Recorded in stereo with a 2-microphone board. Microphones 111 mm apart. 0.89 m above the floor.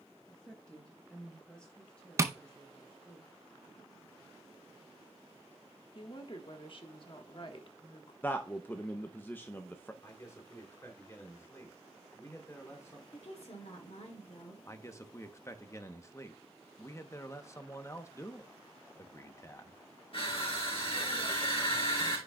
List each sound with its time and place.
0.3 s a woman speaking: 10° left (ahead or behind), 4.5 m
2.2 s tapping: 25° right (ahead or behind), 0.6 m
6.0 s a woman speaking: 50° left (ahead or behind), 1.2 m
8.2 s a man speaking: 20° left (ahead or behind), 0.6 m
10.0 s a man speaking: 25° left (ahead or behind), 3 m
13.1 s a woman speaking: 75° left (ahead or behind), 3 m
14.7 s a man speaking: 25° left (ahead or behind), 0.7 m
20.1 s crushing: 55° left (ahead or behind), 4 m